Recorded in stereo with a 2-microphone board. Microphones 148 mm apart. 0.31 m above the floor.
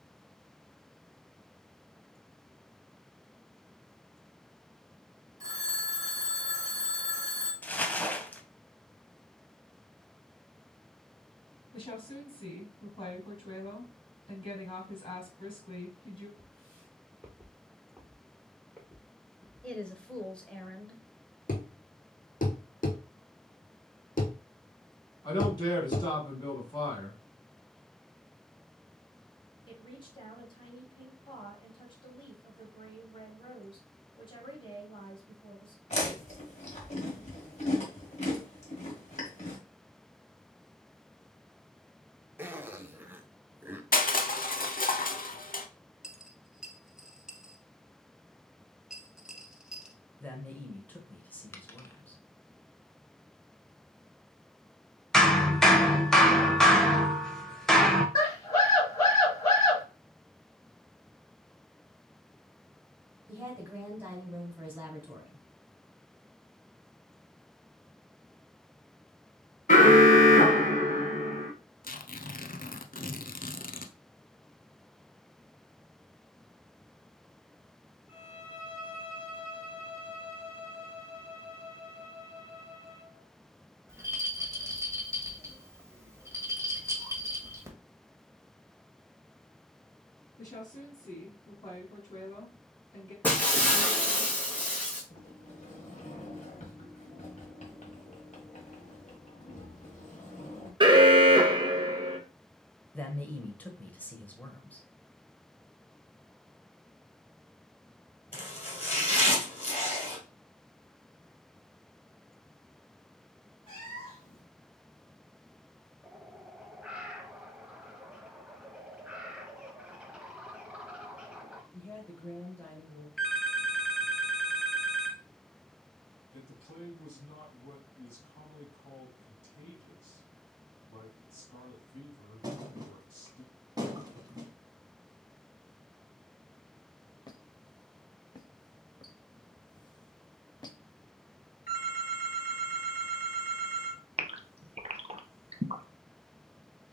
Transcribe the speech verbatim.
"We shall soon see," replied Corchuelo, and getting off his ass briskly, he drew... "It is a fool's errand." "I don't dare to stop and build a fire." It reached down a tiny pink paw and touched a leaf of the brave red rose, which every day lies before the sun. Then Naimi took me to see his worms. He had the grand dining room for his laboratory. "We shall soon see," replied Corchuelo, and get... Then Naimi took me to see his worms. He had the grand dining room. Yet the plague was not what is commonly called contagious, like scarlet fever or sleep.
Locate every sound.
5.4 s a phone ringing: 25° right (ahead or behind), 1.6 m
7.6 s crumpling: 10° left (ahead or behind), 0.5 m
11.7 s a woman speaking: 35° left (ahead or behind), 3 m
16.4 s footsteps: 25° right (ahead or behind), 2 m; by 20.3 s 30° left (ahead or behind), 2.5 m
19.6 s a woman speaking: 5° left (ahead or behind), 0.9 m
21.5 s a thud: 65° left (ahead or behind), 1.0 m
25.2 s a man speaking: 30° left (ahead or behind), 2.5 m
29.7 s a woman speaking: 35° left (ahead or behind), 1.5 m
35.9 s chewing: 50° left (ahead or behind), 1.7 m
42.4 s a zipper: 15° right (ahead or behind), 0.5 m
43.9 s crushing: 70° left (ahead or behind), 0.5 m
46.0 s a dropped coin: 5° right (ahead or behind), 0.9 m
50.2 s a man speaking: 10° left (ahead or behind), 1.1 m
51.5 s a dropped coin: 15° left (ahead or behind), 0.7 m
55.1 s hammering: 5° left (ahead or behind), 0.9 m
58.1 s a scream: 30° left (ahead or behind), 2 m
63.3 s a woman speaking: 10° right (ahead or behind), 2.5 m
69.7 s an alarm: 55° left (ahead or behind), 1.1 m
71.8 s tearing paper: 70° left (ahead or behind), 0.5 m
78.1 s a violin: 10° right (ahead or behind), 1.3 m
83.9 s a rattle: 20° right (ahead or behind), 1.1 m
90.4 s a woman speaking: 30° left (ahead or behind), 2 m
93.2 s breaking glass: 10° left (ahead or behind), 1.6 m
95.1 s a sliding door: 50° left (ahead or behind), 1.5 m
100.8 s an alarm: 30° right (ahead or behind), 0.7 m
102.9 s a man speaking: 10° left (ahead or behind), 1.0 m
108.3 s chopping: 45° left (ahead or behind), 2.5 m
113.7 s a cat meowing: 35° left (ahead or behind), 1.7 m
116.0 s a bird: 5° right (ahead or behind), 0.9 m
121.7 s a woman speaking: 15° left (ahead or behind), 1.4 m
123.2 s a phone ringing: centre (ahead or behind), 0.8 m
126.3 s a man speaking: 40° left (ahead or behind), 2.5 m
132.4 s a thud: 25° right (ahead or behind), 1.1 m
137.3 s a squeak: 30° left (ahead or behind), 0.5 m
141.7 s a phone ringing: 60° left (ahead or behind), 1.5 m
144.2 s a gasp: 45° right (ahead or behind), 0.5 m